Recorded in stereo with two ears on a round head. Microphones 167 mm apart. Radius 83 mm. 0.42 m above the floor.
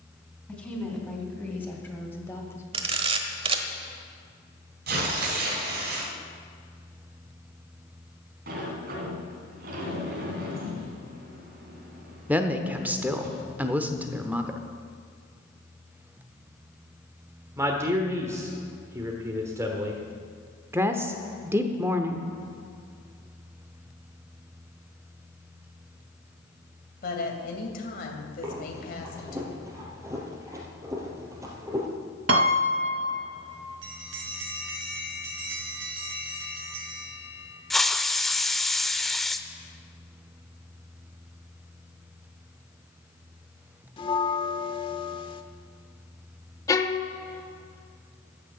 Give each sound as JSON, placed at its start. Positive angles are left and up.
{"t": 0.5, "sound": "a woman speaking", "side_deg": 10, "distance_m": 3.0}
{"t": 2.7, "sound": "a camera shutter", "side_deg": -30, "distance_m": 1.2}
{"t": 4.9, "sound": "tearing paper", "side_deg": -55, "distance_m": 3.0}
{"t": 8.5, "sound": "a sliding door", "side_deg": -55, "distance_m": 3.0}
{"t": 12.3, "sound": "a woman speaking", "side_deg": -10, "distance_m": 0.9}
{"t": 17.6, "sound": "a man speaking", "side_deg": -15, "distance_m": 1.2}
{"t": 20.7, "sound": "a woman speaking", "side_deg": -15, "distance_m": 0.9}
{"t": 27.0, "sound": "a woman speaking", "side_deg": 50, "distance_m": 2.5}
{"t": 28.4, "sound": "breathing", "side_deg": -15, "distance_m": 3.0}
{"t": 32.3, "sound": "a piano", "side_deg": -80, "distance_m": 3.0}
{"t": 33.8, "sound": "a bell", "side_deg": -65, "distance_m": 4.5}
{"t": 37.7, "sound": "a hiss", "side_deg": 0, "distance_m": 0.5}
{"t": 44.0, "sound": "a bell", "side_deg": 25, "distance_m": 0.9}
{"t": 46.7, "sound": "a violin", "side_deg": 15, "distance_m": 0.7}